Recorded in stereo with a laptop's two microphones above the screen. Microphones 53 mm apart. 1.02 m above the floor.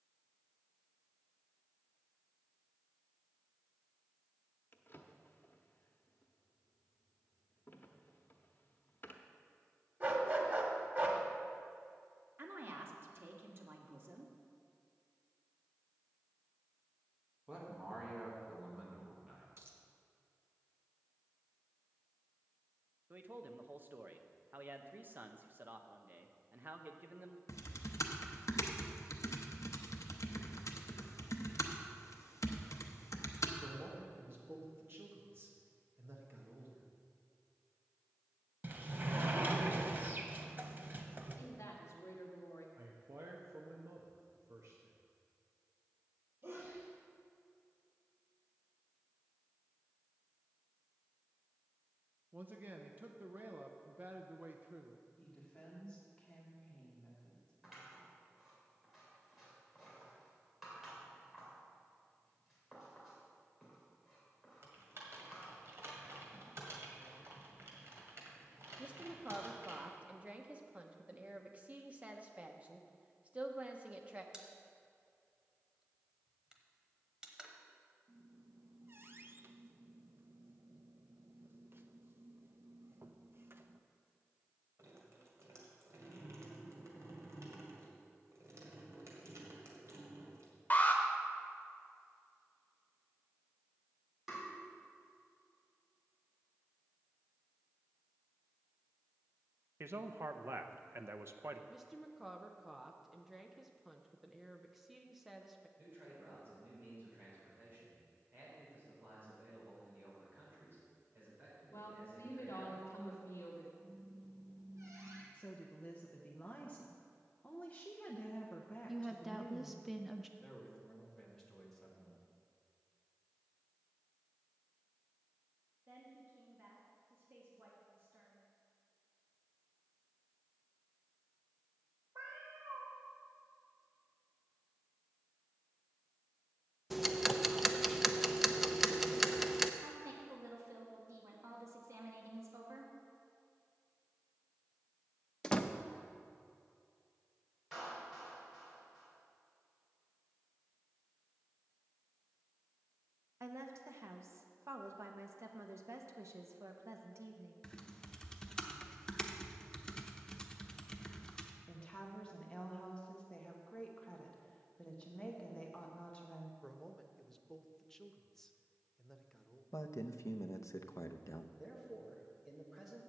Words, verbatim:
Am I asked to take him to my bosom? Let Maria fill in the Noble Knights. So he told him the whole story, how he had three sons who set off one day, and how he had given them... For one, it was both of the children's, and then it got older. In that is greater glory. I acquired from my mother the first thing. Once again, he took the rail up and batted the way through. He defends the campaign methods. Mister Micawber coughed and drank his punch with an air of exceeding satisfaction, still glancing at Tra... His own heart laughed, and that was quite a... Mister Micawber coughed and drank his punch with an air of exceeding satisfaction. New trade routes and new means of transportation, adding to the supplies available in the older countries, as effectively well, as in Canada. Cometh yielded. So did Elizabeth Eliza. Only she had to have her back you to have the doubtless moon. Been obj- Therewith Merlin vanished away suddenly. Then he came back, his face white and stern. How thankful little Phil will be when all this examining is over. I left the house, followed by my stepmother's best wishes for a pleasant evening. In taverns and alehouses they have great credit, but at Jamaica they ought not to run. For a moment it was both of the children's, and then it got older. But in a few minutes it quieted down. Therefore, in the present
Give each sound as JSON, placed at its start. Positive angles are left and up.
{"t": 4.7, "sound": "a drawer", "side_deg": 45, "distance_m": 0.9}
{"t": 10.0, "sound": "a dog barking", "side_deg": -40, "distance_m": 1.7}
{"t": 12.4, "sound": "a woman speaking", "side_deg": -45, "distance_m": 1.6}
{"t": 17.5, "sound": "a man speaking", "side_deg": -15, "distance_m": 1.4}
{"t": 19.6, "sound": "a dropped coin", "side_deg": -55, "distance_m": 1.0}
{"t": 23.1, "sound": "a man speaking", "side_deg": -40, "distance_m": 0.6}
{"t": 27.5, "sound": "typing on a keyboard", "side_deg": 75, "distance_m": 0.7}
{"t": 33.6, "sound": "a man speaking", "side_deg": -50, "distance_m": 1.6}
{"t": 38.6, "sound": "a sliding door", "side_deg": -40, "distance_m": 1.0}
{"t": 41.4, "sound": "a woman speaking", "side_deg": 75, "distance_m": 1.6}
{"t": 42.8, "sound": "a man speaking", "side_deg": -60, "distance_m": 0.8}
{"t": 46.4, "sound": "a sneeze", "side_deg": -45, "distance_m": 4.0}
{"t": 52.3, "sound": "a man speaking", "side_deg": -35, "distance_m": 0.7}
{"t": 55.2, "sound": "a woman speaking", "side_deg": 20, "distance_m": 1.8}
{"t": 57.6, "sound": "scissors", "side_deg": -5, "distance_m": 2.5}
{"t": 64.6, "sound": "typing on a keyboard", "side_deg": -55, "distance_m": 1.6}
{"t": 68.8, "sound": "a woman speaking", "side_deg": -25, "distance_m": 1.1}
{"t": 74.3, "sound": "a pop", "side_deg": -15, "distance_m": 1.0}
{"t": 78.1, "sound": "a squeak", "side_deg": -50, "distance_m": 0.6}
{"t": 84.8, "sound": "dripping", "side_deg": -65, "distance_m": 1.8}
{"t": 90.7, "sound": "an alarm", "side_deg": 30, "distance_m": 1.1}
{"t": 94.3, "sound": "tapping", "side_deg": -5, "distance_m": 2.5}
{"t": 99.8, "sound": "a man speaking", "side_deg": -55, "distance_m": 0.7}
{"t": 101.7, "sound": "a woman speaking", "side_deg": -5, "distance_m": 0.6}
{"t": 105.8, "sound": "a man speaking", "side_deg": -45, "distance_m": 4.0}
{"t": 111.7, "sound": "a woman speaking", "side_deg": 65, "distance_m": 1.8}
{"t": 113.8, "sound": "a squeak", "side_deg": -70, "distance_m": 2.5}
{"t": 115.3, "sound": "a woman speaking", "side_deg": 25, "distance_m": 0.7}
{"t": 118.9, "sound": "a woman speaking", "side_deg": -5, "distance_m": 0.6}
{"t": 120.4, "sound": "a man speaking", "side_deg": 10, "distance_m": 1.6}
{"t": 125.9, "sound": "a woman speaking", "side_deg": -45, "distance_m": 1.4}
{"t": 132.2, "sound": "a cat meowing", "side_deg": -65, "distance_m": 2.5}
{"t": 136.9, "sound": "ticking", "side_deg": -5, "distance_m": 0.5}
{"t": 139.8, "sound": "a woman speaking", "side_deg": -75, "distance_m": 1.6}
{"t": 145.4, "sound": "a door slam", "side_deg": 15, "distance_m": 0.6}
{"t": 147.7, "sound": "a clap", "side_deg": 0, "distance_m": 4.5}
{"t": 153.4, "sound": "a woman speaking", "side_deg": -65, "distance_m": 1.0}
{"t": 157.6, "sound": "typing on a keyboard", "side_deg": 15, "distance_m": 0.9}
{"t": 161.7, "sound": "a woman speaking", "side_deg": 20, "distance_m": 1.0}
{"t": 166.6, "sound": "a man speaking", "side_deg": 5, "distance_m": 0.9}
{"t": 169.7, "sound": "a man speaking", "side_deg": 75, "distance_m": 0.5}
{"t": 171.6, "sound": "a man speaking", "side_deg": -5, "distance_m": 1.4}